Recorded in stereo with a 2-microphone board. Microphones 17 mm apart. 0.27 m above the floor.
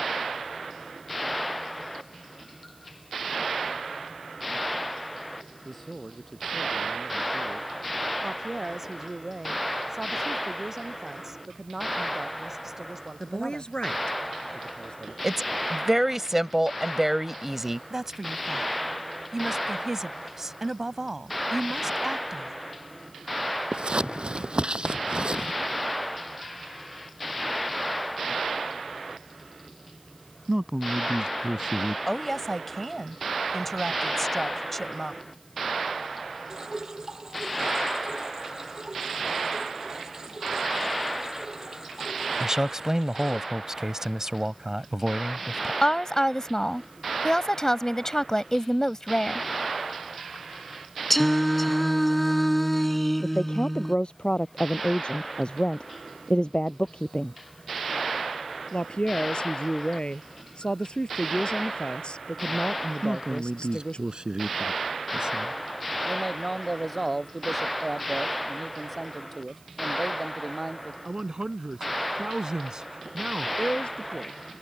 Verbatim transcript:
His sword, which had silver, while Pierre, as he drew rein, saw the two figures on the fence, but could not in the darkness distinguish one from another. The boy is right. It's very simple and very easy. That's for you, Father. You must get his advice, and above all, you must act on it. Not gonna let these pursue. Oh yes, I can, interrupted Striped Chipmunk. I shall explain the whole of Hope's case to Mister Walcott, avoiding if possible. Ours are the small. He also tells me the chocolate is the most rare. Time. If they count the gross product of an agent as rent, it is bad bookkeeping. Lapierre, as he drew rein, saw the three figures on the fence, but could not in the darkness distinguish. They made known their resolve to Bishop Eadberht, and he consented to it, and bade them to be mindful. I want hundreds, thousands, now. Here's the point.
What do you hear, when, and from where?
5.7 s a man speaking: 10° left (ahead or behind)
8.2 s a woman speaking: 20° right (ahead or behind)
13.2 s a man speaking: 60° left (ahead or behind)
15.2 s a woman speaking: 20° right (ahead or behind)
17.9 s a woman speaking: 25° right (ahead or behind)
23.7 s scissors: 85° right
30.5 s a man speaking: 60° right (ahead or behind)
32.1 s a woman speaking: 15° left (ahead or behind)
36.5 s dripping: 35° right (ahead or behind)
42.4 s a man speaking: 35° right (ahead or behind)
45.8 s a woman speaking: 35° left (ahead or behind)
51.1 s singing: 10° left (ahead or behind)
53.2 s a woman speaking: 80° left
58.7 s a woman speaking: 75° left (ahead or behind)
63.0 s a man speaking: 65° right (ahead or behind)
66.0 s a man speaking: 10° left (ahead or behind)
71.0 s a man speaking: 50° right (ahead or behind)
73.6 s a woman speaking: 75° left (ahead or behind)